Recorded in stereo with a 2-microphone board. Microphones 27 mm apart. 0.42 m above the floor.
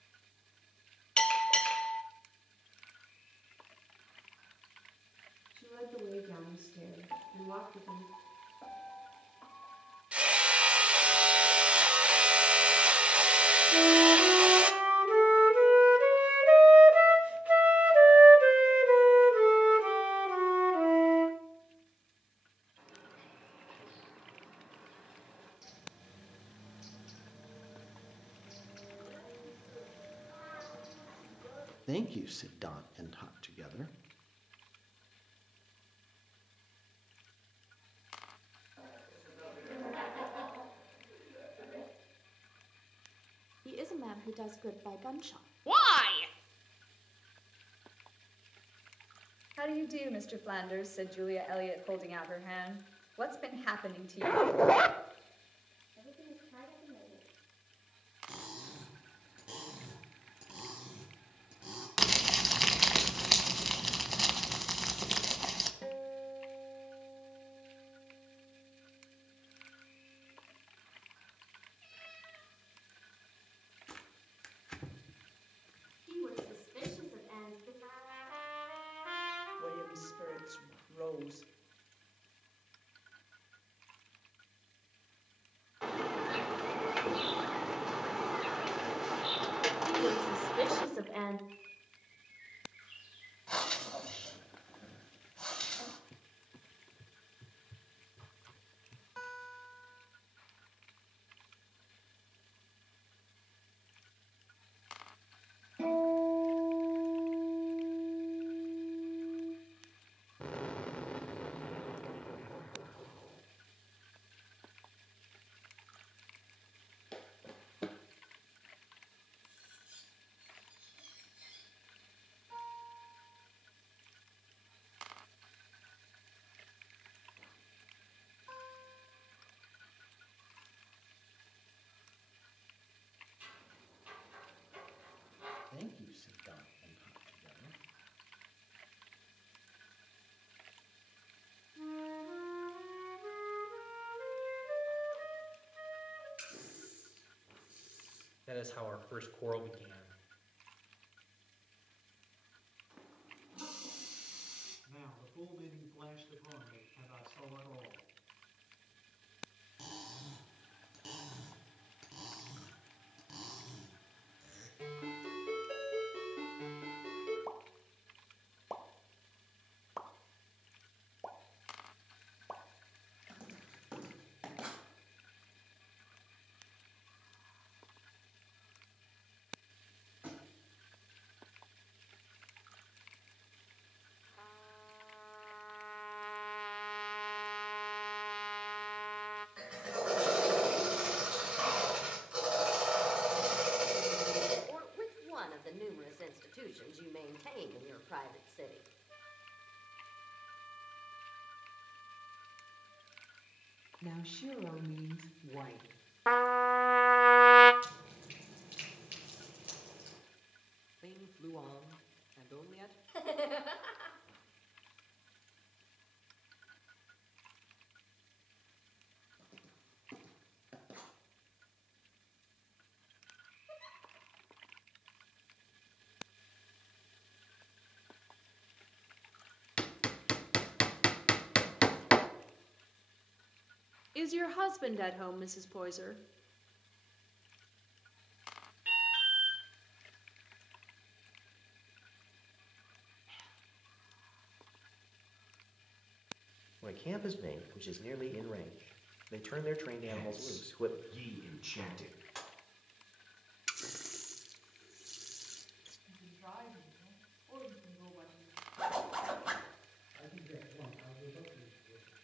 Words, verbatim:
She led the way down the stair and walked with him. Thank you, said Dot and Tot together. He is a man who does good by gunshot. Why? How do you do, Mister Flanders, said Julia Elliott, holding out her hand. What's been happening to you? Everything is quiet at the moment. He was suspicious of Anne's... William's spirits rose. He was suspicious of Anne. Thank you, said Dot and Tot together. That is how our first quarrel began. Now the full meaning flashed upon me, and I saw it all. The numerous institutions you maintain in your private city. Now Shiro means white. Thing flew on, and only at... Is your husband at home, Missus Poyser? When a camp is made, which is nearly in range, they turn their trained animals Hence, loose. Whip ye enchanted. You can try, Hazel, or we can go by the... I think that one, I'll go back to the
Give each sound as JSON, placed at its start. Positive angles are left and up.
{"t": 1.2, "sound": "a bell", "side_deg": 35, "distance_m": 1.7}
{"t": 5.5, "sound": "a woman speaking", "side_deg": -50, "distance_m": 4.0}
{"t": 7.1, "sound": "a piano", "side_deg": 85, "distance_m": 1.5}
{"t": 10.1, "sound": "hammering", "side_deg": -45, "distance_m": 0.7}
{"t": 13.7, "sound": "a flute", "side_deg": -60, "distance_m": 2.0}
{"t": 22.8, "sound": "a bird", "side_deg": -45, "distance_m": 5.0}
{"t": 25.6, "sound": "a bird", "side_deg": -15, "distance_m": 2.0}
{"t": 31.9, "sound": "a man speaking", "side_deg": -5, "distance_m": 0.8}
{"t": 38.8, "sound": "laughter", "side_deg": -70, "distance_m": 7.5}
{"t": 43.6, "sound": "a woman speaking", "side_deg": -20, "distance_m": 0.9}
{"t": 45.7, "sound": "a shout", "side_deg": 20, "distance_m": 0.8}
{"t": 49.6, "sound": "a woman speaking", "side_deg": 10, "distance_m": 1.4}
{"t": 54.2, "sound": "a zipper", "side_deg": 30, "distance_m": 0.6}
{"t": 56.0, "sound": "a woman speaking", "side_deg": -80, "distance_m": 6.5}
{"t": 58.3, "sound": "cutlery clinking", "side_deg": -35, "distance_m": 4.5}
{"t": 62.0, "sound": "crumpling", "side_deg": -5, "distance_m": 1.0}
{"t": 65.8, "sound": "a guitar", "side_deg": 10, "distance_m": 0.8}
{"t": 71.8, "sound": "a cat meowing", "side_deg": 10, "distance_m": 4.0}
{"t": 73.9, "sound": "tearing paper", "side_deg": 15, "distance_m": 1.3}
{"t": 76.1, "sound": "a woman speaking", "side_deg": -40, "distance_m": 3.5}
{"t": 77.8, "sound": "a trumpet", "side_deg": -70, "distance_m": 3.5}
{"t": 79.6, "sound": "a woman speaking", "side_deg": -5, "distance_m": 1.5}
{"t": 85.8, "sound": "a bird", "side_deg": -15, "distance_m": 0.7}
{"t": 89.9, "sound": "a woman speaking", "side_deg": -20, "distance_m": 1.8}
{"t": 91.5, "sound": "a bird", "side_deg": -75, "distance_m": 7.0}
{"t": 93.5, "sound": "breathing", "side_deg": 25, "distance_m": 2.0}
{"t": 96.1, "sound": "a cupboard door", "side_deg": 55, "distance_m": 0.6}
{"t": 99.2, "sound": "a guitar", "side_deg": 10, "distance_m": 1.3}
{"t": 105.8, "sound": "a guitar", "side_deg": -65, "distance_m": 6.5}
{"t": 110.4, "sound": "an explosion", "side_deg": 45, "distance_m": 0.9}
{"t": 117.1, "sound": "footsteps", "side_deg": 20, "distance_m": 0.8}
{"t": 119.4, "sound": "cutlery clinking", "side_deg": -55, "distance_m": 9.0}
{"t": 122.5, "sound": "a guitar", "side_deg": -65, "distance_m": 8.5}
{"t": 128.5, "sound": "a guitar", "side_deg": -55, "distance_m": 6.5}
{"t": 133.4, "sound": "scissors", "side_deg": -65, "distance_m": 9.0}
{"t": 135.7, "sound": "a man speaking", "side_deg": 0, "distance_m": 2.0}
{"t": 141.8, "sound": "a flute", "side_deg": -40, "distance_m": 2.0}
{"t": 146.4, "sound": "a running tap", "side_deg": -65, "distance_m": 5.5}
{"t": 148.5, "sound": "a man speaking", "side_deg": 40, "distance_m": 1.6}
{"t": 152.9, "sound": "a running tap", "side_deg": -50, "distance_m": 3.0}
{"t": 154.9, "sound": "a man speaking", "side_deg": -35, "distance_m": 4.5}
{"t": 159.8, "sound": "cutlery clinking", "side_deg": -10, "distance_m": 3.0}
{"t": 164.8, "sound": "a ringtone", "side_deg": -85, "distance_m": 6.0}
{"t": 167.5, "sound": "a pop", "side_deg": 10, "distance_m": 1.0}
{"t": 173.3, "sound": "writing", "side_deg": -50, "distance_m": 3.0}
{"t": 180.2, "sound": "a thud", "side_deg": -80, "distance_m": 6.0}
{"t": 184.4, "sound": "a trumpet", "side_deg": 30, "distance_m": 0.5}
{"t": 189.6, "sound": "a drill", "side_deg": -45, "distance_m": 4.5}
{"t": 194.7, "sound": "a woman speaking", "side_deg": -10, "distance_m": 1.4}
{"t": 199.1, "sound": "a flute", "side_deg": 50, "distance_m": 2.0}
{"t": 204.0, "sound": "a woman speaking", "side_deg": 30, "distance_m": 1.4}
{"t": 206.3, "sound": "a trumpet", "side_deg": -5, "distance_m": 0.6}
{"t": 207.8, "sound": "dripping", "side_deg": -80, "distance_m": 7.0}
{"t": 211.0, "sound": "a man speaking", "side_deg": 20, "distance_m": 1.3}
{"t": 213.1, "sound": "laughter", "side_deg": 55, "distance_m": 2.0}
{"t": 219.4, "sound": "writing", "side_deg": -80, "distance_m": 2.5}
{"t": 223.7, "sound": "a giggle", "side_deg": 55, "distance_m": 2.0}
{"t": 229.8, "sound": "hammering", "side_deg": 40, "distance_m": 0.6}
{"t": 234.2, "sound": "a woman speaking", "side_deg": 0, "distance_m": 0.8}
{"t": 238.8, "sound": "an alarm", "side_deg": -80, "distance_m": 6.0}
{"t": 243.3, "sound": "whispering", "side_deg": -5, "distance_m": 0.9}
{"t": 246.8, "sound": "a man speaking", "side_deg": 40, "distance_m": 1.3}
{"t": 250.0, "sound": "a woman speaking", "side_deg": -15, "distance_m": 4.0}
{"t": 252.3, "sound": "a pop", "side_deg": -5, "distance_m": 2.0}
{"t": 253.7, "sound": "a running tap", "side_deg": -10, "distance_m": 0.7}
{"t": 256.1, "sound": "a woman speaking", "side_deg": -70, "distance_m": 4.0}
{"t": 258.8, "sound": "a zipper", "side_deg": -45, "distance_m": 2.5}
{"t": 260.1, "sound": "a man speaking", "side_deg": -55, "distance_m": 7.5}